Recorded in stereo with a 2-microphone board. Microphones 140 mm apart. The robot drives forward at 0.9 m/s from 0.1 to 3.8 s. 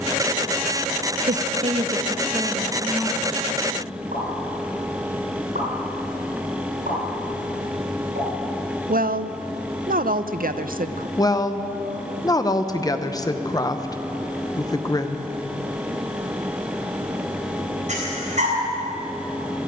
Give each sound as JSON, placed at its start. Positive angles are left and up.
{"t": 1.3, "sound": "a woman speaking", "side_deg": -65, "distance_m": 0.6}
{"t": 4.1, "sound": "a pop", "side_deg": -70, "distance_m": 5.5}
{"t": 8.9, "sound": "a woman speaking", "side_deg": -75, "distance_m": 0.6}
{"t": 11.2, "sound": "a woman speaking", "side_deg": 25, "distance_m": 0.8}
{"t": 17.9, "sound": "breathing", "side_deg": -55, "distance_m": 4.0}